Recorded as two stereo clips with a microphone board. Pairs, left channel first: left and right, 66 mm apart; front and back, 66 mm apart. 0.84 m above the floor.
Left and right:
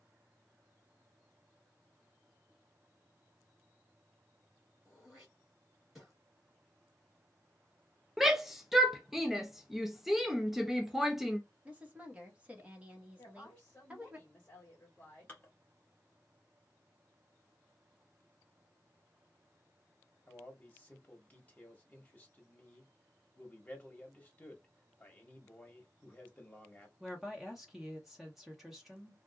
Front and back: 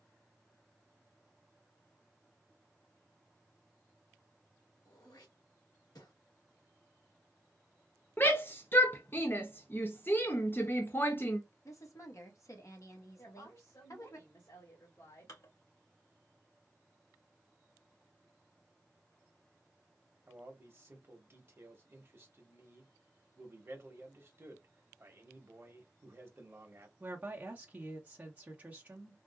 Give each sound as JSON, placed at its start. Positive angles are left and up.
{"t": 4.8, "sound": "throat clearing", "azimuth_deg": -5, "distance_m": 2.5}
{"t": 8.2, "sound": "a shout", "azimuth_deg": -5, "distance_m": 0.5}
{"t": 11.7, "sound": "a woman speaking", "azimuth_deg": -20, "distance_m": 1.4}
{"t": 13.2, "sound": "a woman speaking", "azimuth_deg": 25, "distance_m": 1.8}
{"t": 15.3, "sound": "dishes clattering", "azimuth_deg": 25, "distance_m": 1.6}
{"t": 20.3, "sound": "a man speaking", "azimuth_deg": 145, "distance_m": 1.0}
{"t": 27.0, "sound": "a woman speaking", "azimuth_deg": -170, "distance_m": 0.8}